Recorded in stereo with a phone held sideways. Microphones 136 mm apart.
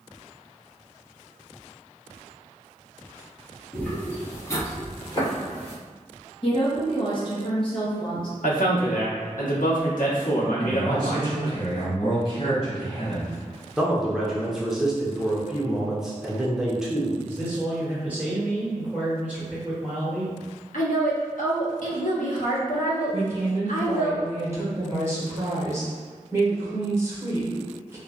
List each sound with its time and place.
3.7 s footsteps: 10° left (ahead or behind), 1.4 m; by 5.7 s 45° left (ahead or behind), 1.7 m
6.4 s a woman speaking: 40° left (ahead or behind), 0.8 m
8.4 s a man speaking: 85° left, 0.8 m
10.6 s a man speaking: 40° left (ahead or behind), 1.5 m
13.8 s a man speaking: 5° right (ahead or behind), 0.7 m
17.2 s a man speaking: 10° right (ahead or behind), 1.8 m
20.7 s a woman speaking: 80° left, 0.8 m
23.1 s a woman speaking: 20° right (ahead or behind), 1.1 m